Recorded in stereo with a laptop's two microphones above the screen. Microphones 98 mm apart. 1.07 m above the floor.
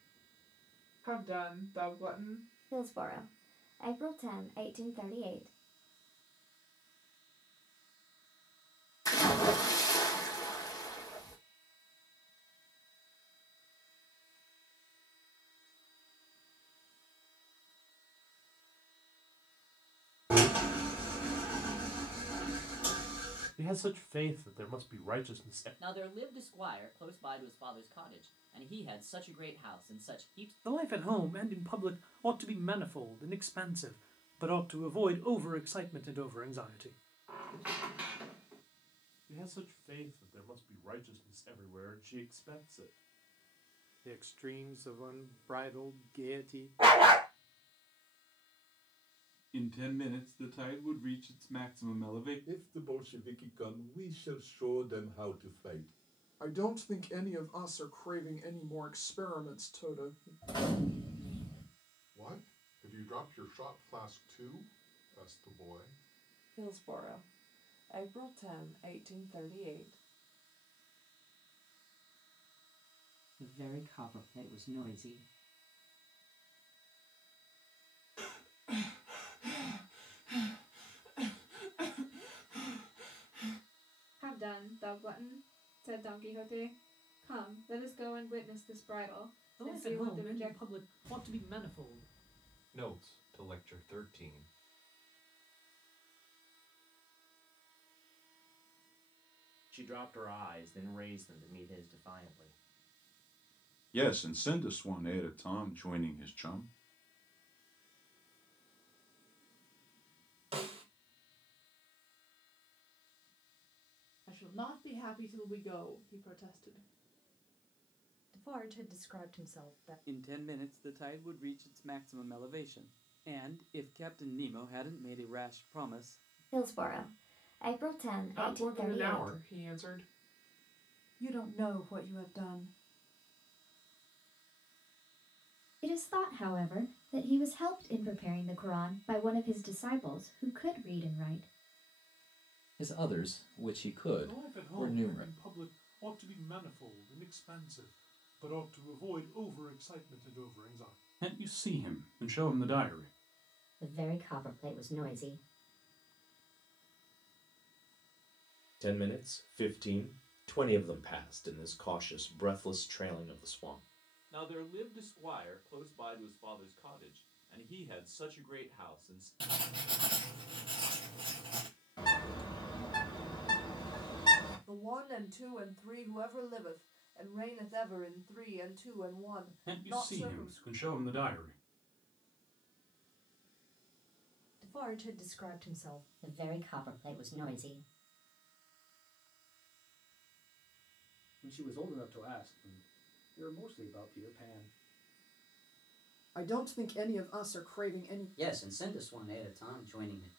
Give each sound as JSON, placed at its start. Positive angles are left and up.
{"t": 1.0, "sound": "a woman speaking", "side_deg": -45, "distance_m": 0.9}
{"t": 2.7, "sound": "a woman speaking", "side_deg": -20, "distance_m": 0.6}
{"t": 9.1, "sound": "a splash", "side_deg": 35, "distance_m": 0.7}
{"t": 20.3, "sound": "a drill", "side_deg": -15, "distance_m": 1.4}
{"t": 23.6, "sound": "a man speaking", "side_deg": -25, "distance_m": 0.9}
{"t": 25.8, "sound": "a man speaking", "side_deg": -70, "distance_m": 0.9}
{"t": 30.6, "sound": "a man speaking", "side_deg": -20, "distance_m": 0.5}
{"t": 37.3, "sound": "a squeak", "side_deg": -15, "distance_m": 0.6}
{"t": 39.3, "sound": "a man speaking", "side_deg": -30, "distance_m": 0.8}
{"t": 44.0, "sound": "a man speaking", "side_deg": -25, "distance_m": 0.5}
{"t": 46.8, "sound": "a dog barking", "side_deg": -65, "distance_m": 1.0}
{"t": 49.5, "sound": "a man speaking", "side_deg": 0, "distance_m": 1.6}
{"t": 52.5, "sound": "a man speaking", "side_deg": -45, "distance_m": 1.0}
{"t": 56.4, "sound": "a woman speaking", "side_deg": 35, "distance_m": 0.8}
{"t": 60.4, "sound": "a gunshot", "side_deg": 45, "distance_m": 1.2}
{"t": 62.1, "sound": "a man speaking", "side_deg": -55, "distance_m": 1.1}
{"t": 66.6, "sound": "a woman speaking", "side_deg": -75, "distance_m": 1.0}
{"t": 73.4, "sound": "a woman speaking", "side_deg": -60, "distance_m": 1.5}
{"t": 78.2, "sound": "breathing", "side_deg": 10, "distance_m": 1.4}
{"t": 84.2, "sound": "a woman speaking", "side_deg": -30, "distance_m": 1.2}
{"t": 89.6, "sound": "a man speaking", "side_deg": 5, "distance_m": 0.8}
{"t": 91.0, "sound": "an explosion", "side_deg": -50, "distance_m": 1.3}
{"t": 92.7, "sound": "a man speaking", "side_deg": 0, "distance_m": 1.3}
{"t": 99.7, "sound": "a man speaking", "side_deg": -20, "distance_m": 0.8}
{"t": 103.9, "sound": "a man speaking", "side_deg": 15, "distance_m": 0.5}
{"t": 110.5, "sound": "a snare drum", "side_deg": -85, "distance_m": 0.7}
{"t": 114.3, "sound": "a woman speaking", "side_deg": 50, "distance_m": 0.6}
{"t": 118.3, "sound": "a woman speaking", "side_deg": -5, "distance_m": 0.7}
{"t": 120.1, "sound": "a man speaking", "side_deg": -30, "distance_m": 0.5}
{"t": 126.5, "sound": "a woman speaking", "side_deg": 15, "distance_m": 0.8}
{"t": 128.3, "sound": "a woman speaking", "side_deg": 10, "distance_m": 1.6}
{"t": 131.2, "sound": "a woman speaking", "side_deg": 25, "distance_m": 0.6}
{"t": 135.8, "sound": "a woman speaking", "side_deg": -20, "distance_m": 0.9}
{"t": 142.8, "sound": "a man speaking", "side_deg": 70, "distance_m": 0.7}
{"t": 144.3, "sound": "a man speaking", "side_deg": -45, "distance_m": 1.4}
{"t": 151.2, "sound": "a man speaking", "side_deg": -40, "distance_m": 0.5}
{"t": 153.8, "sound": "a woman speaking", "side_deg": -20, "distance_m": 1.2}
{"t": 158.8, "sound": "a man speaking", "side_deg": 45, "distance_m": 0.8}
{"t": 164.3, "sound": "a man speaking", "side_deg": -60, "distance_m": 0.9}
{"t": 169.4, "sound": "writing", "side_deg": -60, "distance_m": 0.5}
{"t": 172.0, "sound": "a bird", "side_deg": 45, "distance_m": 0.8}
{"t": 174.7, "sound": "a woman speaking", "side_deg": -35, "distance_m": 0.9}
{"t": 179.7, "sound": "a man speaking", "side_deg": -45, "distance_m": 1.3}
{"t": 184.6, "sound": "a woman speaking", "side_deg": -5, "distance_m": 1.6}
{"t": 186.2, "sound": "a woman speaking", "side_deg": -60, "distance_m": 0.9}
{"t": 191.4, "sound": "a man speaking", "side_deg": 15, "distance_m": 1.5}
{"t": 196.3, "sound": "a woman speaking", "side_deg": 35, "distance_m": 0.5}
{"t": 198.4, "sound": "a man speaking", "side_deg": 40, "distance_m": 1.0}